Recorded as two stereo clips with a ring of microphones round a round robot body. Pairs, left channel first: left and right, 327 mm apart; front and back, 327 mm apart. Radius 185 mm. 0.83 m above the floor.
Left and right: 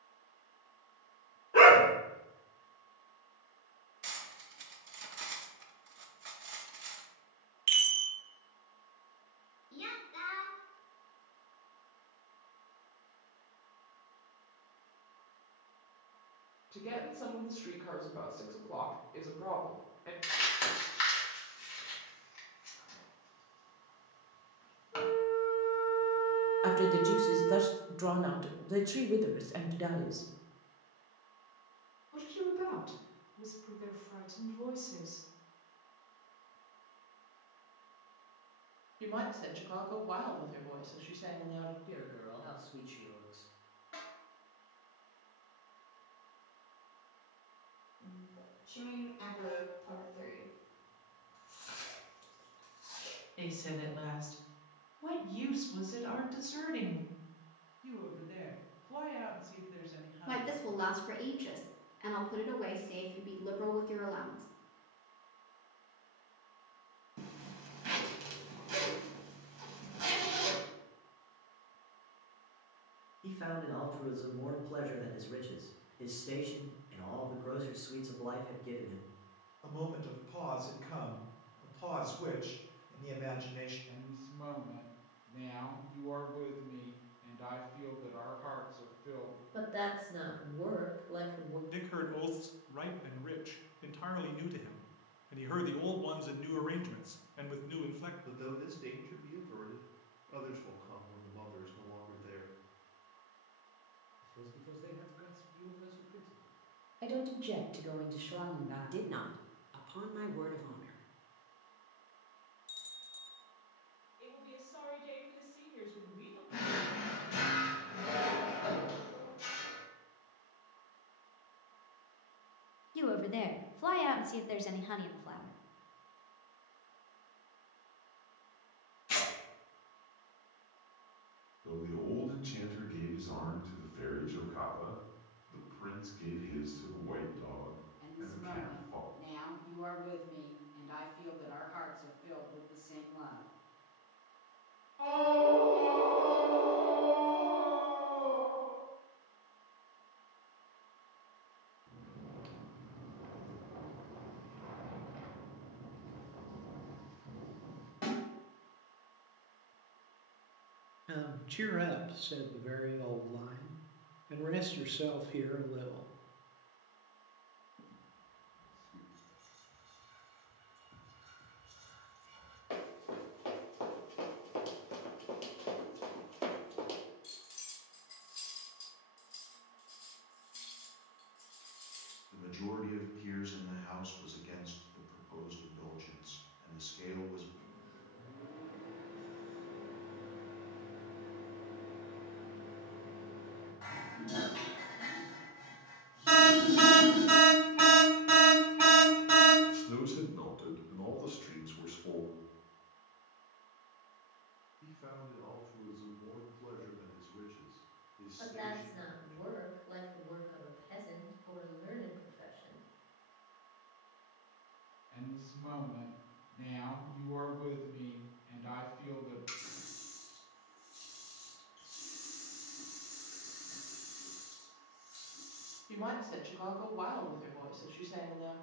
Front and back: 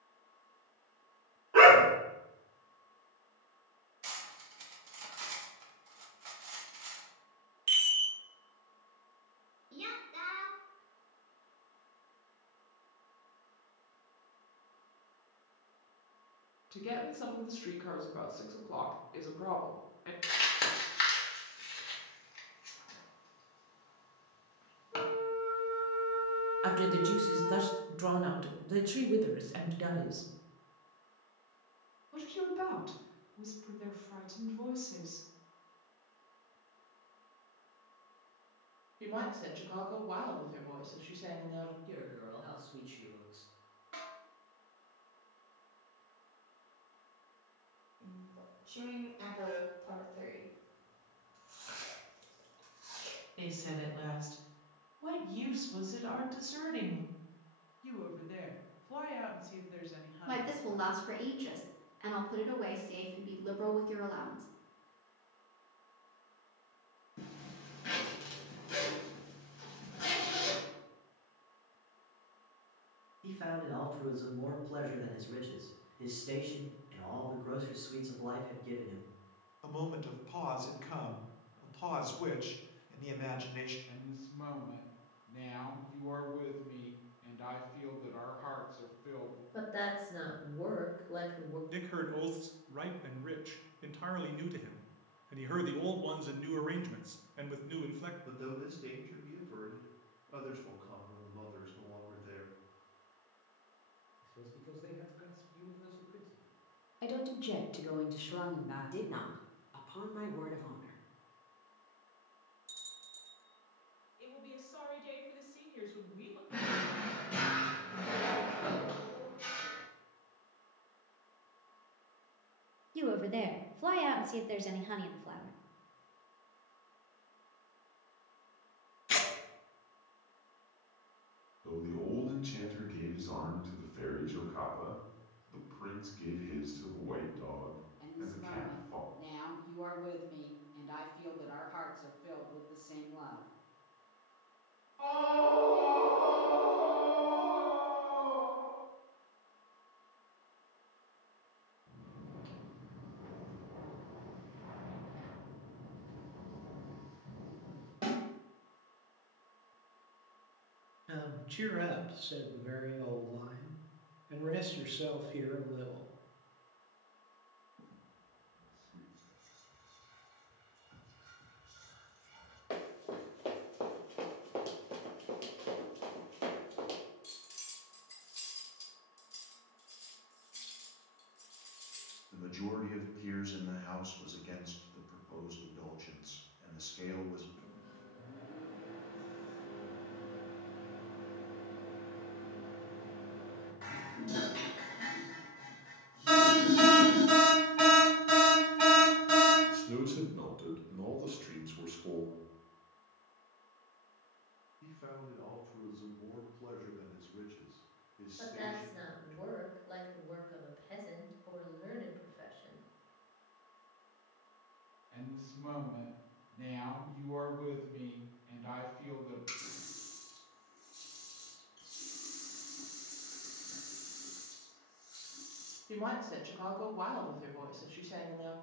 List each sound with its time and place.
1.5 s a dog barking: 150° left, 1.4 m
4.0 s cutlery clinking: 150° right, 0.6 m
7.7 s a chime: 130° right, 0.6 m
9.7 s a woman speaking: 120° left, 0.7 m
16.7 s a woman speaking: 10° left, 0.7 m
20.2 s crumpling: 60° left, 0.9 m
24.9 s a flute: 105° left, 1.7 m
26.6 s a woman speaking: 165° right, 0.7 m
32.1 s a woman speaking: 90° left, 1.9 m
39.0 s a woman speaking: 125° right, 1.1 m
41.9 s a man speaking: 165° left, 1.0 m
43.9 s a snare drum: 145° left, 1.3 m
48.0 s chewing: 135° left, 0.9 m
53.4 s a woman speaking: 140° left, 1.7 m
57.8 s a woman speaking: 25° right, 0.8 m
60.3 s a woman speaking: 145° left, 1.3 m
67.2 s a zipper: 55° right, 0.6 m
73.2 s a man speaking: 140° left, 1.7 m
79.6 s a man speaking: 10° left, 0.8 m
83.9 s a woman speaking: 15° right, 0.6 m
89.5 s a woman speaking: 65° right, 0.8 m
91.7 s a man speaking: 125° left, 0.6 m
98.2 s a man speaking: 125° right, 0.7 m
104.2 s a man speaking: 60° right, 0.5 m
107.0 s a woman speaking: 30° right, 0.6 m
108.7 s a woman speaking: 75° right, 0.6 m
112.7 s a bell: 110° left, 0.6 m
114.2 s a woman speaking: 30° left, 1.3 m
116.5 s a drawer: 85° left, 0.6 m
123.0 s a woman speaking: 115° left, 0.5 m
129.1 s tearing paper: 50° left, 0.5 m
131.6 s a man speaking: 80° left, 2.0 m
138.0 s a woman speaking: 75° left, 1.3 m
145.0 s a scream: 145° right, 1.0 m
151.9 s snoring: 105° right, 0.7 m
158.0 s a snare drum: 105° left, 1.5 m
161.1 s a man speaking: 140° right, 0.6 m
167.8 s a squeak: 160° left, 2.0 m
169.1 s whispering: 160° right, 0.9 m
172.7 s running footsteps: 60° left, 1.5 m; by 177.0 s 170° right, 1.3 m
177.2 s keys jangling: 80° left, 1.9 m
182.3 s a man speaking: 80° left, 1.1 m
187.6 s a microwave: 50° left, 1.1 m
193.8 s dishes clattering: 65° left, 1.6 m
196.3 s an alarm: 170° right, 1.4 m
199.7 s a man speaking: 120° left, 0.9 m
204.8 s a man speaking: 40° left, 0.7 m
208.4 s a woman speaking: 90° left, 1.9 m
215.1 s a woman speaking: 160° left, 1.9 m
219.5 s a running tap: 80° left, 1.0 m
225.9 s a woman speaking: 100° left, 1.4 m